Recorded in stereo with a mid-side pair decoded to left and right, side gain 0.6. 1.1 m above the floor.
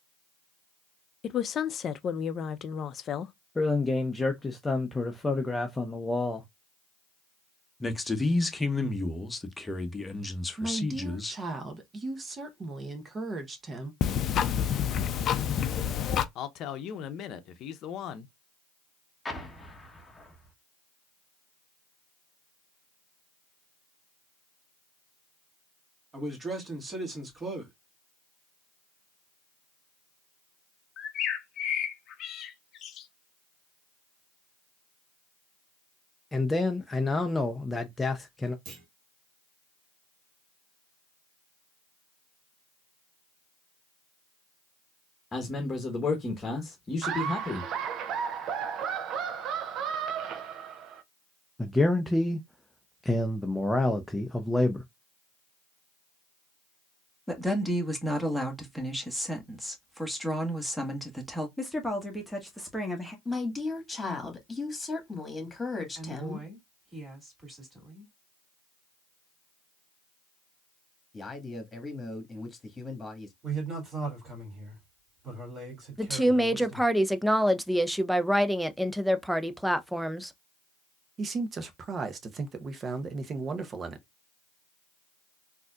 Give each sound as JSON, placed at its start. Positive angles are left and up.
{"t": 1.2, "sound": "a woman speaking", "azimuth_deg": 45, "distance_m": 0.6}
{"t": 3.5, "sound": "a man speaking", "azimuth_deg": 15, "distance_m": 0.7}
{"t": 7.8, "sound": "a man speaking", "azimuth_deg": 15, "distance_m": 0.9}
{"t": 10.6, "sound": "a woman speaking", "azimuth_deg": -30, "distance_m": 0.9}
{"t": 14.0, "sound": "ticking", "azimuth_deg": 50, "distance_m": 0.5}
{"t": 16.4, "sound": "a man speaking", "azimuth_deg": 60, "distance_m": 0.7}
{"t": 19.2, "sound": "an explosion", "azimuth_deg": 10, "distance_m": 1.1}
{"t": 26.1, "sound": "a man speaking", "azimuth_deg": -25, "distance_m": 2.0}
{"t": 31.0, "sound": "a bird", "azimuth_deg": 50, "distance_m": 0.6}
{"t": 36.3, "sound": "a man speaking", "azimuth_deg": 10, "distance_m": 0.5}
{"t": 38.6, "sound": "a clunk", "azimuth_deg": -60, "distance_m": 1.5}
{"t": 45.3, "sound": "a man speaking", "azimuth_deg": 25, "distance_m": 1.1}
{"t": 47.0, "sound": "laughter", "azimuth_deg": -55, "distance_m": 0.7}
{"t": 51.6, "sound": "a man speaking", "azimuth_deg": 5, "distance_m": 0.6}
{"t": 57.3, "sound": "a woman speaking", "azimuth_deg": -10, "distance_m": 1.4}
{"t": 61.6, "sound": "a woman speaking", "azimuth_deg": 0, "distance_m": 1.3}
{"t": 63.2, "sound": "a woman speaking", "azimuth_deg": 15, "distance_m": 1.9}
{"t": 66.0, "sound": "a woman speaking", "azimuth_deg": -25, "distance_m": 2.5}
{"t": 71.1, "sound": "a man speaking", "azimuth_deg": 20, "distance_m": 1.7}
{"t": 73.4, "sound": "a man speaking", "azimuth_deg": -35, "distance_m": 2.5}
{"t": 76.0, "sound": "a woman speaking", "azimuth_deg": -5, "distance_m": 0.6}
{"t": 81.2, "sound": "a man speaking", "azimuth_deg": -40, "distance_m": 0.9}